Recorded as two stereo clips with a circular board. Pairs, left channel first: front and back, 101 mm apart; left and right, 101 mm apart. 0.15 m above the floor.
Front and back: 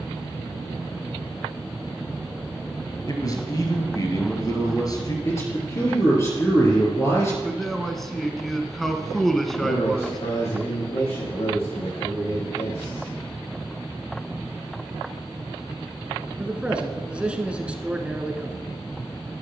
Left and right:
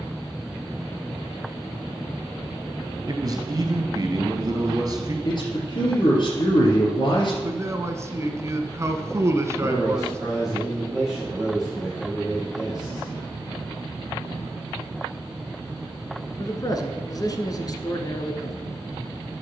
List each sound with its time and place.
3.1 s a man speaking: 45° right, 2.5 m
5.2 s a man speaking: 55° left, 3.5 m
7.4 s a man speaking: 85° right, 1.3 m
9.5 s a man speaking: 5° right, 5.5 m
16.4 s a man speaking: 105° left, 1.5 m